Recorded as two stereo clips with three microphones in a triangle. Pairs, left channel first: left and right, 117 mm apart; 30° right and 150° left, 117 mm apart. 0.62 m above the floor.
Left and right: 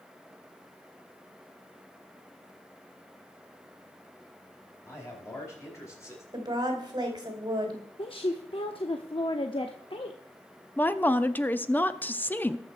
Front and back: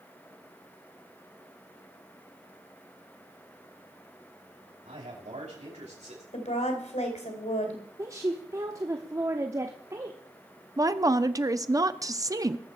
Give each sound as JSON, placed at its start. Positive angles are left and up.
{"t": 4.8, "sound": "a man speaking", "azimuth_deg": 155, "distance_m": 4.5}
{"t": 6.3, "sound": "a woman speaking", "azimuth_deg": -35, "distance_m": 3.0}
{"t": 8.0, "sound": "a woman speaking", "azimuth_deg": 95, "distance_m": 0.8}
{"t": 10.8, "sound": "a woman speaking", "azimuth_deg": 145, "distance_m": 0.6}